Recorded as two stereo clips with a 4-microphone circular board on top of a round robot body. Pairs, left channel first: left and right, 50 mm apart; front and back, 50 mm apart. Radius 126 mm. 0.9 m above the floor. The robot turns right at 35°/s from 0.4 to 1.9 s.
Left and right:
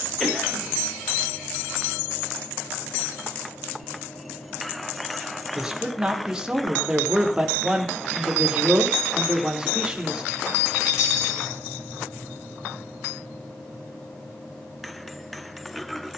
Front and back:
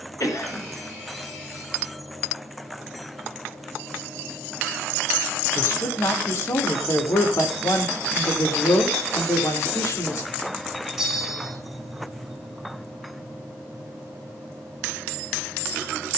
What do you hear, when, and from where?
0.2 s a cough: straight ahead, 5 m; by 0.7 s 10° left, 5 m
5.5 s a man speaking: 15° right, 4 m
11.0 s a bell: 95° left, 8 m